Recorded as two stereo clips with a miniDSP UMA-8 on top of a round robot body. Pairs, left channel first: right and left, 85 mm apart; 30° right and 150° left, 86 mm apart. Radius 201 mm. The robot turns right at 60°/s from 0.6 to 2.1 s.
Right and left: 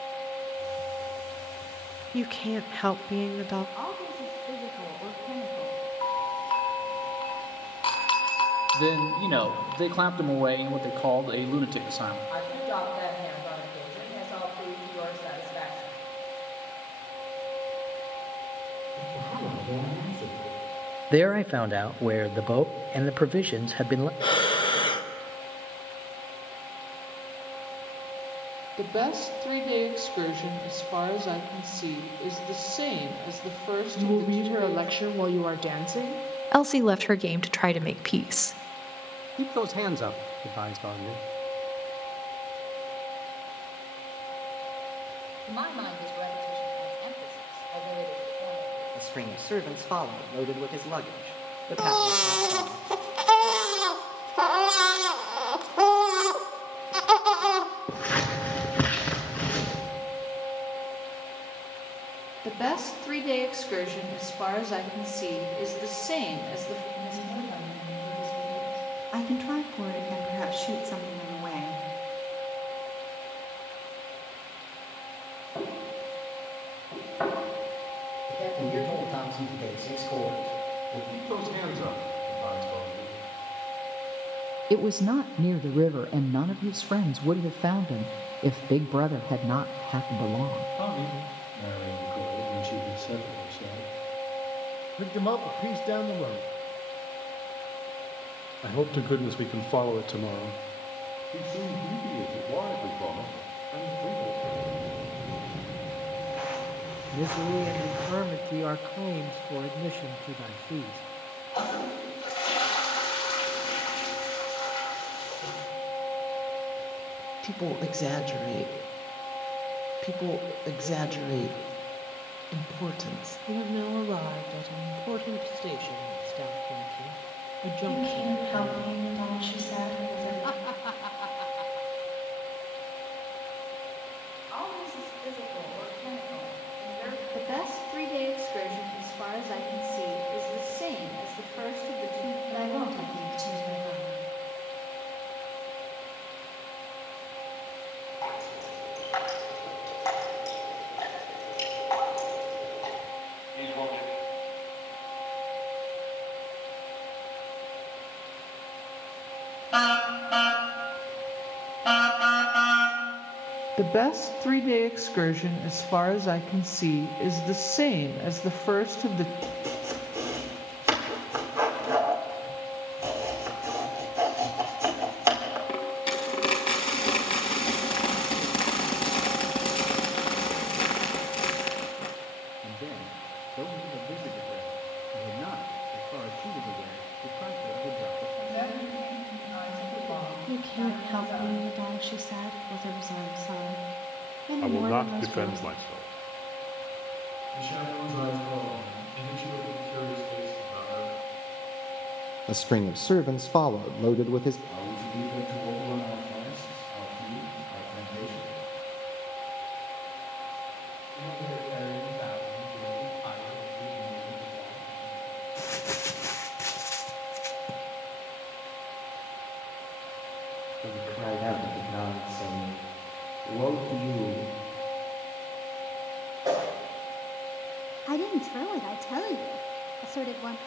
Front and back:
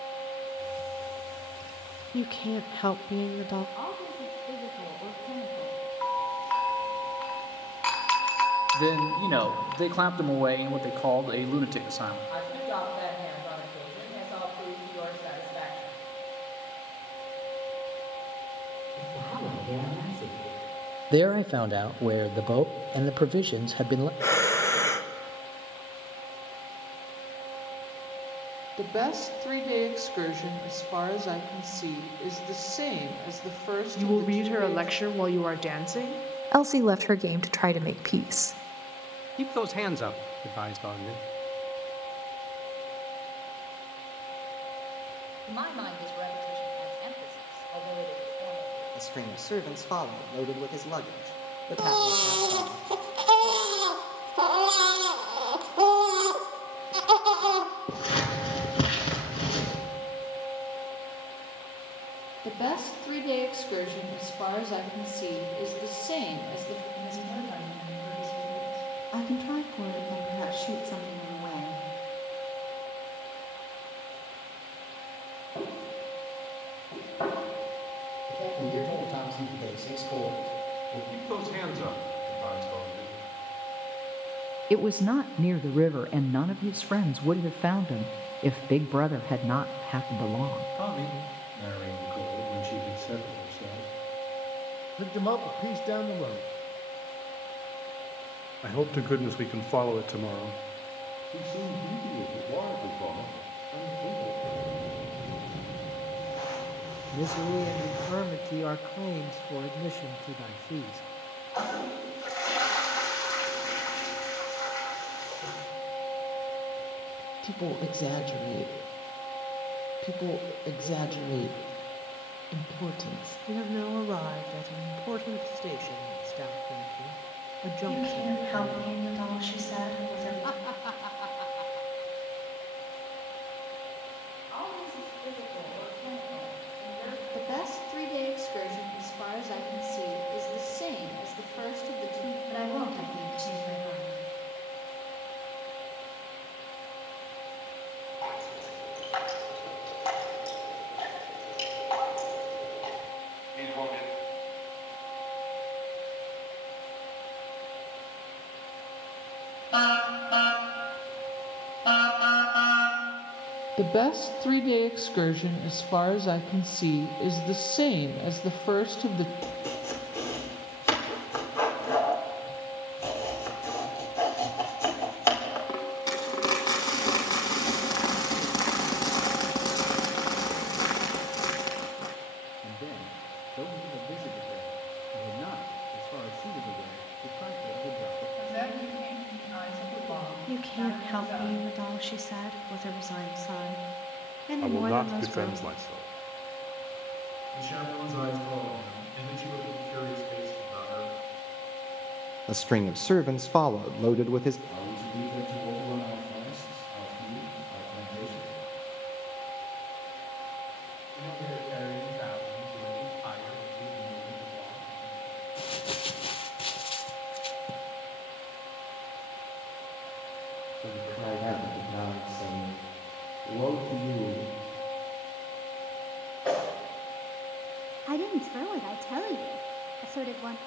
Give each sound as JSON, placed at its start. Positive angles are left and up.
{"t": 2.1, "sound": "a woman speaking", "azimuth_deg": 0, "distance_m": 0.5}
{"t": 3.8, "sound": "a woman speaking", "azimuth_deg": 0, "distance_m": 2.5}
{"t": 6.0, "sound": "a doorbell", "azimuth_deg": -105, "distance_m": 4.0}
{"t": 8.7, "sound": "a man speaking", "azimuth_deg": 110, "distance_m": 1.4}
{"t": 12.3, "sound": "a woman speaking", "azimuth_deg": -45, "distance_m": 6.5}
{"t": 19.0, "sound": "a woman speaking", "azimuth_deg": 80, "distance_m": 5.5}
{"t": 21.1, "sound": "a man speaking", "azimuth_deg": 165, "distance_m": 0.7}
{"t": 24.2, "sound": "breathing", "azimuth_deg": -85, "distance_m": 1.4}
{"t": 28.8, "sound": "a woman speaking", "azimuth_deg": 100, "distance_m": 2.0}
{"t": 34.0, "sound": "a woman speaking", "azimuth_deg": 65, "distance_m": 1.2}
{"t": 36.5, "sound": "a woman speaking", "azimuth_deg": -175, "distance_m": 0.7}
{"t": 39.4, "sound": "a man speaking", "azimuth_deg": 55, "distance_m": 1.0}
{"t": 45.5, "sound": "a woman speaking", "azimuth_deg": 110, "distance_m": 2.0}
{"t": 49.0, "sound": "a man speaking", "azimuth_deg": 15, "distance_m": 1.7}
{"t": 51.8, "sound": "a baby crying", "azimuth_deg": 170, "distance_m": 0.9}
{"t": 57.9, "sound": "scissors", "azimuth_deg": -20, "distance_m": 3.5}
{"t": 62.4, "sound": "a woman speaking", "azimuth_deg": -5, "distance_m": 3.0}
{"t": 66.9, "sound": "a woman speaking", "azimuth_deg": -80, "distance_m": 9.0}
{"t": 69.1, "sound": "a woman speaking", "azimuth_deg": 5, "distance_m": 2.5}
{"t": 75.5, "sound": "knocking", "azimuth_deg": -5, "distance_m": 7.0}
{"t": 78.3, "sound": "a man speaking", "azimuth_deg": -25, "distance_m": 6.5}
{"t": 81.1, "sound": "a man speaking", "azimuth_deg": 65, "distance_m": 6.0}
{"t": 84.7, "sound": "a woman speaking", "azimuth_deg": 80, "distance_m": 0.7}
{"t": 90.8, "sound": "a man speaking", "azimuth_deg": -90, "distance_m": 2.5}
{"t": 95.0, "sound": "a man speaking", "azimuth_deg": -65, "distance_m": 0.8}
{"t": 98.6, "sound": "a man speaking", "azimuth_deg": -90, "distance_m": 1.4}
{"t": 101.3, "sound": "a man speaking", "azimuth_deg": -20, "distance_m": 2.5}
{"t": 104.4, "sound": "footsteps", "azimuth_deg": 15, "distance_m": 6.5}
{"t": 107.1, "sound": "a man speaking", "azimuth_deg": 25, "distance_m": 1.1}
{"t": 111.5, "sound": "a toilet flushing", "azimuth_deg": -80, "distance_m": 3.0}
{"t": 117.4, "sound": "a woman speaking", "azimuth_deg": -5, "distance_m": 1.3}
{"t": 123.5, "sound": "a woman speaking", "azimuth_deg": 90, "distance_m": 1.3}
{"t": 127.9, "sound": "a woman speaking", "azimuth_deg": -80, "distance_m": 6.5}
{"t": 130.4, "sound": "laughter", "azimuth_deg": -65, "distance_m": 2.0}
{"t": 134.5, "sound": "a woman speaking", "azimuth_deg": -5, "distance_m": 7.0}
{"t": 137.3, "sound": "a woman speaking", "azimuth_deg": 25, "distance_m": 3.0}
{"t": 142.5, "sound": "a woman speaking", "azimuth_deg": 45, "distance_m": 7.0}
{"t": 148.2, "sound": "dripping", "azimuth_deg": -40, "distance_m": 8.5}
{"t": 153.6, "sound": "a man speaking", "azimuth_deg": -100, "distance_m": 8.0}
{"t": 159.7, "sound": "a car horn", "azimuth_deg": 0, "distance_m": 5.0}
{"t": 163.8, "sound": "a woman speaking", "azimuth_deg": -30, "distance_m": 1.0}
{"t": 169.4, "sound": "chopping", "azimuth_deg": 30, "distance_m": 2.5}
{"t": 175.7, "sound": "a dropped coin", "azimuth_deg": -75, "distance_m": 1.2}
{"t": 182.6, "sound": "a man speaking", "azimuth_deg": 25, "distance_m": 1.9}
{"t": 188.4, "sound": "a woman speaking", "azimuth_deg": -75, "distance_m": 10.0}
{"t": 190.5, "sound": "a woman speaking", "azimuth_deg": 55, "distance_m": 2.0}
{"t": 194.6, "sound": "a man speaking", "azimuth_deg": -155, "distance_m": 1.1}
{"t": 197.5, "sound": "a man speaking", "azimuth_deg": 95, "distance_m": 7.0}
{"t": 202.5, "sound": "a man speaking", "azimuth_deg": -110, "distance_m": 0.6}
{"t": 204.7, "sound": "a man speaking", "azimuth_deg": -20, "distance_m": 8.5}
{"t": 211.2, "sound": "a man speaking", "azimuth_deg": -75, "distance_m": 5.0}
{"t": 215.6, "sound": "crumpling", "azimuth_deg": -30, "distance_m": 0.9}
{"t": 220.8, "sound": "a man speaking", "azimuth_deg": -25, "distance_m": 3.5}
{"t": 226.4, "sound": "a whoosh", "azimuth_deg": 45, "distance_m": 9.5}
{"t": 228.1, "sound": "a woman speaking", "azimuth_deg": -145, "distance_m": 0.8}